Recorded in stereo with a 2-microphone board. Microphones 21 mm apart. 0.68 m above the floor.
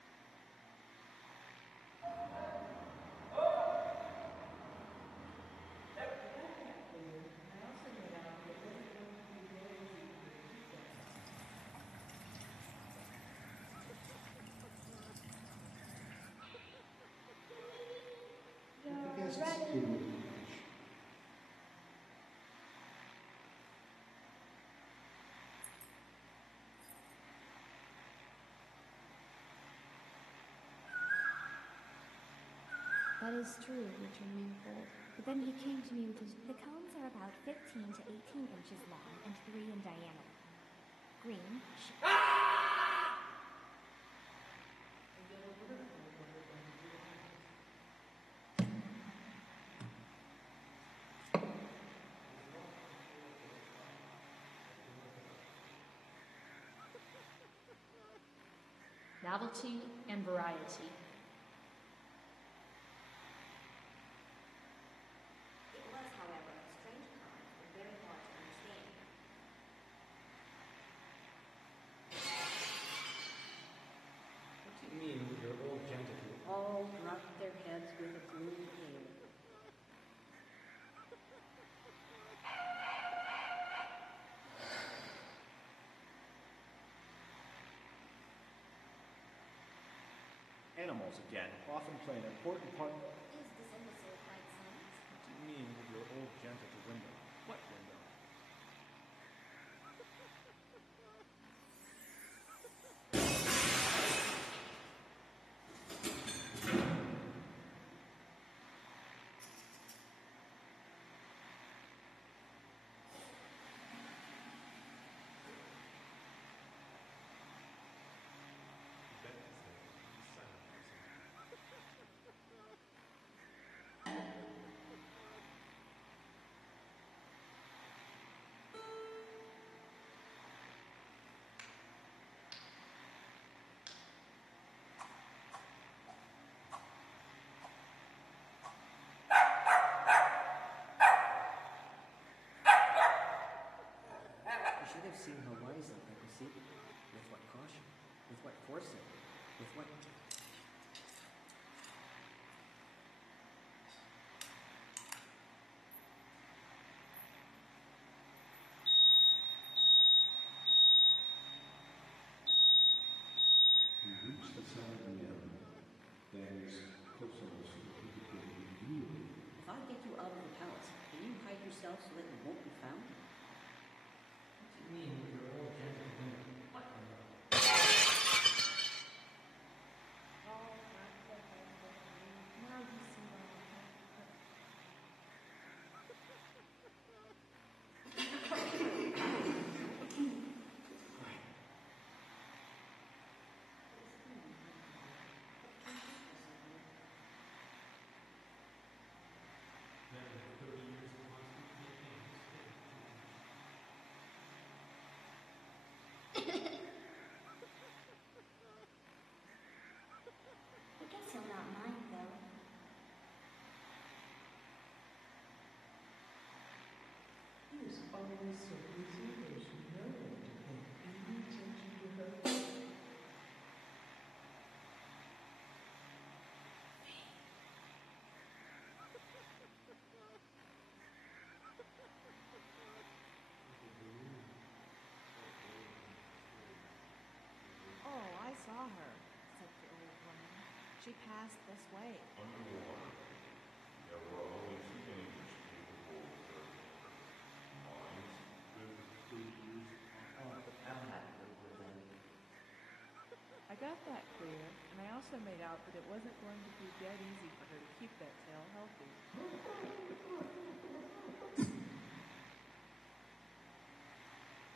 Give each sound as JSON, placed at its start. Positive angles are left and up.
{"t": 2.0, "sound": "a shout", "side_deg": -65, "distance_m": 5.0}
{"t": 6.2, "sound": "a woman speaking", "side_deg": 35, "distance_m": 4.5}
{"t": 10.9, "sound": "dripping", "side_deg": 50, "distance_m": 1.0}
{"t": 16.4, "sound": "a child speaking", "side_deg": -75, "distance_m": 1.9}
{"t": 18.9, "sound": "a man speaking", "side_deg": -25, "distance_m": 1.7}
{"t": 25.6, "sound": "keys jangling", "side_deg": -10, "distance_m": 0.8}
{"t": 30.9, "sound": "a bird", "side_deg": 80, "distance_m": 4.0}
{"t": 33.2, "sound": "a woman speaking", "side_deg": 20, "distance_m": 0.6}
{"t": 36.4, "sound": "a woman speaking", "side_deg": 5, "distance_m": 0.5}
{"t": 42.0, "sound": "a scream", "side_deg": -5, "distance_m": 1.1}
{"t": 45.1, "sound": "a woman speaking", "side_deg": -60, "distance_m": 1.8}
{"t": 48.6, "sound": "a thud", "side_deg": -35, "distance_m": 0.6}
{"t": 52.3, "sound": "a man speaking", "side_deg": 20, "distance_m": 3.5}
{"t": 59.2, "sound": "a woman speaking", "side_deg": 30, "distance_m": 0.8}
{"t": 65.7, "sound": "a woman speaking", "side_deg": -5, "distance_m": 1.6}
{"t": 72.1, "sound": "breaking glass", "side_deg": -40, "distance_m": 4.0}
{"t": 74.6, "sound": "a man speaking", "side_deg": 35, "distance_m": 2.0}
{"t": 76.5, "sound": "a woman speaking", "side_deg": 45, "distance_m": 1.0}
{"t": 82.4, "sound": "a scream", "side_deg": 45, "distance_m": 2.5}
{"t": 84.5, "sound": "breathing", "side_deg": 40, "distance_m": 0.7}
{"t": 90.8, "sound": "a man speaking", "side_deg": -30, "distance_m": 0.9}
{"t": 93.0, "sound": "a woman speaking", "side_deg": 15, "distance_m": 1.3}
{"t": 95.1, "sound": "a man speaking", "side_deg": -15, "distance_m": 0.6}
{"t": 101.5, "sound": "a chime", "side_deg": 45, "distance_m": 1.6}
{"t": 103.1, "sound": "breaking glass", "side_deg": 10, "distance_m": 6.0}
{"t": 109.4, "sound": "scissors", "side_deg": 35, "distance_m": 5.5}
{"t": 113.1, "sound": "a toilet flushing", "side_deg": -35, "distance_m": 4.0}
{"t": 119.1, "sound": "a man speaking", "side_deg": 40, "distance_m": 2.5}
{"t": 124.1, "sound": "a snare drum", "side_deg": -15, "distance_m": 3.5}
{"t": 128.7, "sound": "a guitar", "side_deg": 15, "distance_m": 2.5}
{"t": 131.6, "sound": "a crack", "side_deg": -60, "distance_m": 2.5}
{"t": 135.0, "sound": "a whoosh", "side_deg": -10, "distance_m": 1.0}
{"t": 139.3, "sound": "a dog barking", "side_deg": 5, "distance_m": 1.4}
{"t": 144.8, "sound": "a man speaking", "side_deg": -30, "distance_m": 1.1}
{"t": 150.0, "sound": "chewing", "side_deg": -20, "distance_m": 0.7}
{"t": 155.9, "sound": "a rattle", "side_deg": -65, "distance_m": 2.0}
{"t": 158.9, "sound": "a fire alarm", "side_deg": 55, "distance_m": 3.0}
{"t": 164.0, "sound": "a man speaking", "side_deg": 50, "distance_m": 5.5}
{"t": 169.6, "sound": "a woman speaking", "side_deg": -20, "distance_m": 1.1}
{"t": 174.6, "sound": "a man speaking", "side_deg": 5, "distance_m": 5.5}
{"t": 177.5, "sound": "breaking glass", "side_deg": 50, "distance_m": 0.7}
{"t": 180.4, "sound": "a woman speaking", "side_deg": -45, "distance_m": 1.3}
{"t": 182.6, "sound": "a woman speaking", "side_deg": -30, "distance_m": 1.1}
{"t": 188.1, "sound": "throat clearing", "side_deg": -75, "distance_m": 1.8}
{"t": 193.9, "sound": "a woman speaking", "side_deg": 45, "distance_m": 1.5}
{"t": 195.8, "sound": "cutlery clinking", "side_deg": -5, "distance_m": 2.5}
{"t": 200.1, "sound": "a man speaking", "side_deg": 25, "distance_m": 5.0}
{"t": 206.3, "sound": "laughter", "side_deg": 0, "distance_m": 0.9}
{"t": 211.0, "sound": "a woman speaking", "side_deg": -35, "distance_m": 1.6}
{"t": 217.7, "sound": "a woman speaking", "side_deg": -20, "distance_m": 3.0}
{"t": 222.4, "sound": "a snare drum", "side_deg": -35, "distance_m": 1.0}
{"t": 226.9, "sound": "whispering", "side_deg": -55, "distance_m": 1.6}
{"t": 233.6, "sound": "a man speaking", "side_deg": -20, "distance_m": 1.8}
{"t": 238.0, "sound": "a woman speaking", "side_deg": -25, "distance_m": 0.5}
{"t": 242.4, "sound": "a man speaking", "side_deg": 40, "distance_m": 2.5}
{"t": 248.7, "sound": "a man speaking", "side_deg": 40, "distance_m": 1.4}
{"t": 250.4, "sound": "a man speaking", "side_deg": 60, "distance_m": 3.5}
{"t": 253.7, "sound": "a woman speaking", "side_deg": -45, "distance_m": 0.6}
{"t": 259.3, "sound": "a squeak", "side_deg": 25, "distance_m": 2.5}
{"t": 261.6, "sound": "a whoosh", "side_deg": 80, "distance_m": 0.6}